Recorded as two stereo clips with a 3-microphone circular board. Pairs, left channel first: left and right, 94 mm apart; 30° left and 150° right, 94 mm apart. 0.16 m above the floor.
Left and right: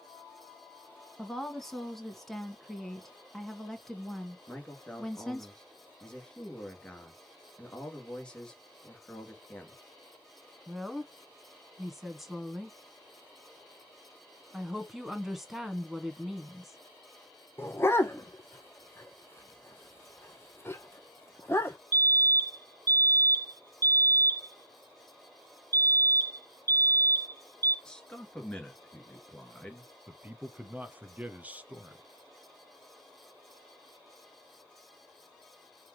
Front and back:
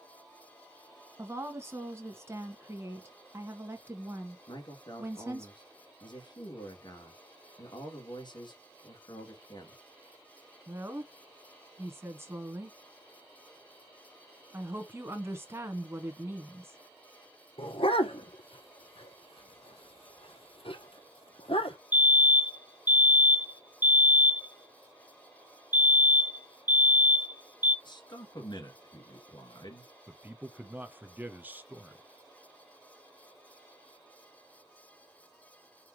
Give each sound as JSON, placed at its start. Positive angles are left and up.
{"t": 1.2, "sound": "a woman speaking", "azimuth_deg": 175, "distance_m": 1.6}
{"t": 4.5, "sound": "a man speaking", "azimuth_deg": 10, "distance_m": 2.5}
{"t": 10.7, "sound": "a woman speaking", "azimuth_deg": -175, "distance_m": 1.2}
{"t": 17.6, "sound": "a dog barking", "azimuth_deg": 25, "distance_m": 1.1}
{"t": 21.9, "sound": "a fire alarm", "azimuth_deg": 35, "distance_m": 3.0}
{"t": 27.9, "sound": "a man speaking", "azimuth_deg": 10, "distance_m": 2.5}
{"t": 30.1, "sound": "a man speaking", "azimuth_deg": -125, "distance_m": 1.0}